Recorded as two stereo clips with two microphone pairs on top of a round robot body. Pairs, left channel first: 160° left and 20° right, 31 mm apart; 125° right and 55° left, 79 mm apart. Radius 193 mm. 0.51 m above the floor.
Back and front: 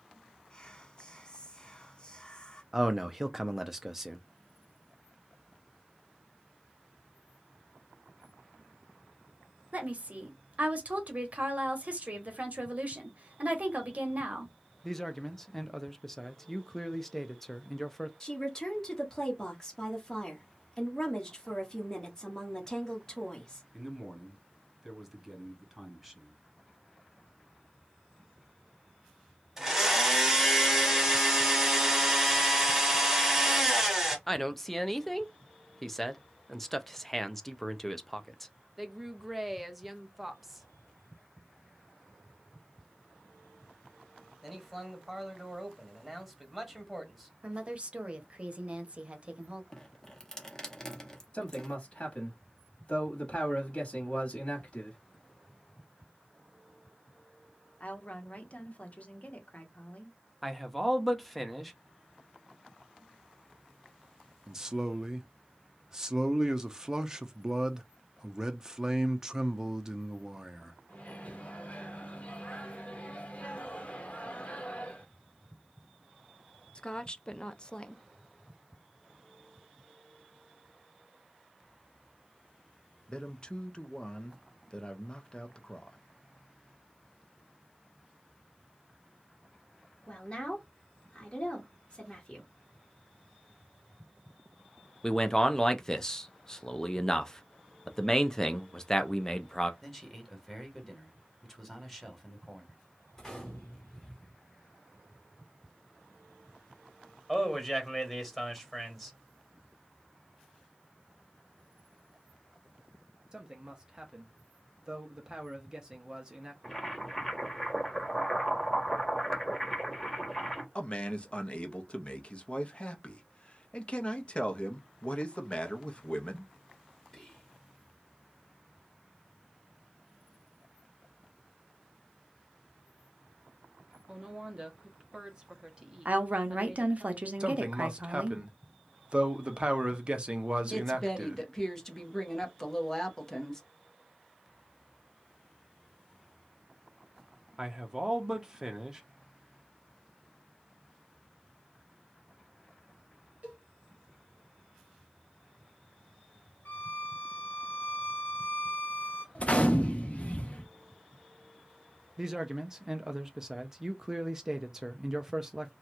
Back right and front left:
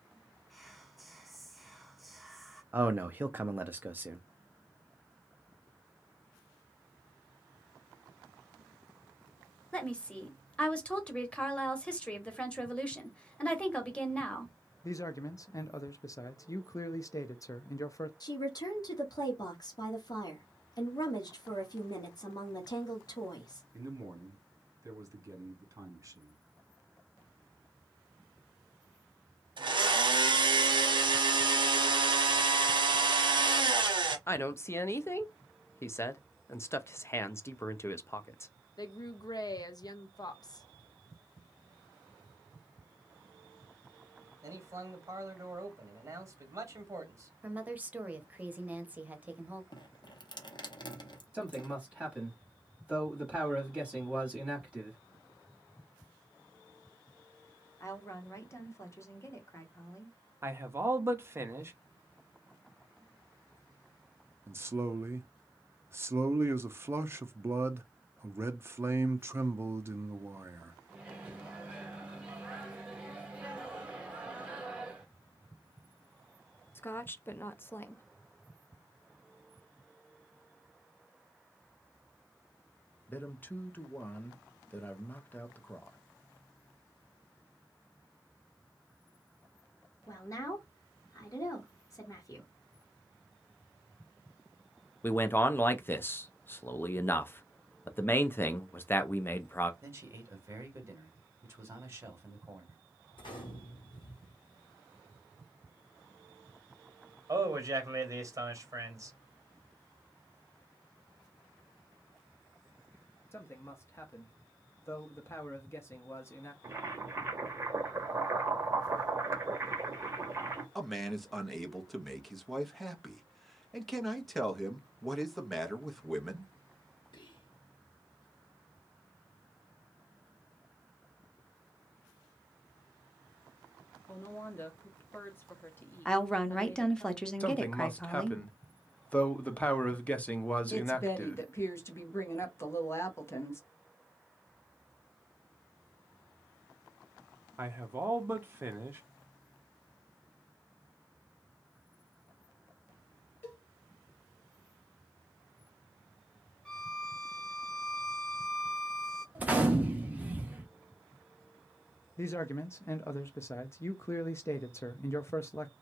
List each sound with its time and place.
0.5 s whispering: 130° left, 0.7 m
2.7 s a man speaking: 60° left, 0.7 m
9.7 s a woman speaking: 50° right, 1.4 m
14.8 s a man speaking: 135° right, 0.7 m
18.2 s a woman speaking: 135° right, 1.3 m
23.7 s a man speaking: 70° left, 1.9 m
29.6 s a blender: 60° left, 1.1 m
34.3 s a woman speaking: 135° right, 0.7 m
38.8 s a woman speaking: 105° right, 0.9 m
44.4 s a man speaking: 80° left, 1.8 m
47.4 s a woman speaking: 5° left, 1.1 m
49.7 s dripping: 130° right, 1.1 m
51.3 s a man speaking: 120° left, 1.7 m
57.8 s a woman speaking: straight behind, 1.2 m
60.4 s a man speaking: 80° left, 1.1 m
64.5 s a man speaking: 55° left, 0.8 m
70.9 s a microwave: 125° left, 1.3 m
76.8 s a woman speaking: straight behind, 0.7 m
83.1 s a man speaking: 170° left, 0.9 m
90.1 s a woman speaking: 160° right, 1.5 m
95.0 s a man speaking: 170° right, 0.6 m
99.8 s a man speaking: 85° left, 1.7 m
103.1 s a gunshot: 120° right, 1.3 m
107.3 s a man speaking: 80° left, 1.6 m
113.3 s a man speaking: 80° right, 1.0 m
116.6 s boiling: 85° left, 1.6 m
120.8 s a man speaking: 135° left, 1.1 m
127.1 s whispering: 115° right, 1.4 m
134.1 s a woman speaking: 75° right, 1.2 m
136.1 s a woman speaking: 45° right, 0.9 m
137.4 s a man speaking: 55° right, 1.0 m
140.7 s a woman speaking: 150° right, 1.2 m
147.6 s a man speaking: 50° left, 0.9 m
153.4 s a cowbell: 60° right, 0.8 m
156.7 s a violin: 150° left, 0.8 m
159.3 s a gunshot: 120° left, 0.9 m
162.2 s a man speaking: 90° right, 0.7 m